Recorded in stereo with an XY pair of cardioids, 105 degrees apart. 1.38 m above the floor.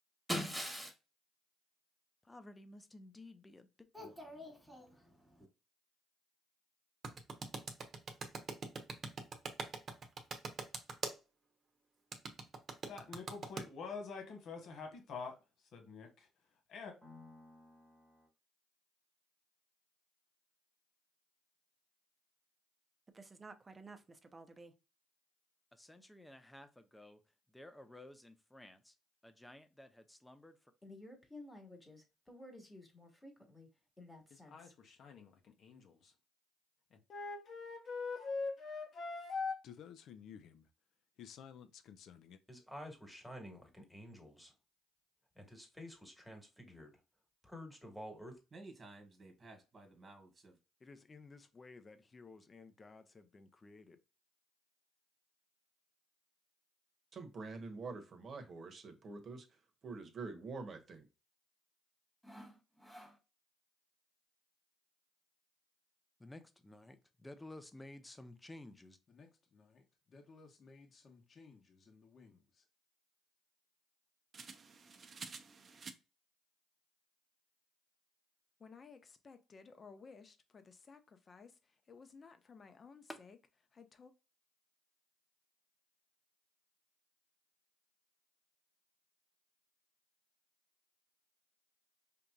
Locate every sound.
0.3 s breaking glass: 5° right, 1.4 m
2.2 s a woman speaking: 15° left, 0.6 m
3.9 s a child speaking: 10° right, 1.5 m
7.0 s a clap: 45° right, 0.9 m
12.9 s a man speaking: 65° left, 1.5 m
17.0 s a piano: 5° left, 1.6 m
23.1 s a woman speaking: 25° right, 0.7 m
25.7 s a man speaking: 5° left, 0.7 m
30.8 s a woman speaking: 10° left, 1.5 m
34.3 s a man speaking: 60° left, 0.9 m
37.1 s a flute: 50° left, 0.9 m
39.6 s a man speaking: 65° left, 0.6 m
42.5 s a man speaking: straight ahead, 1.5 m
48.5 s a man speaking: 30° right, 1.2 m
50.8 s a man speaking: 25° left, 0.7 m
57.1 s a man speaking: 45° right, 1.1 m
62.2 s sawing: straight ahead, 1.7 m
66.2 s a man speaking: 10° left, 0.7 m
69.1 s a man speaking: 40° left, 1.0 m
74.3 s a bird: 40° right, 0.6 m
78.6 s a woman speaking: 35° left, 0.8 m
83.1 s tapping: 5° right, 0.5 m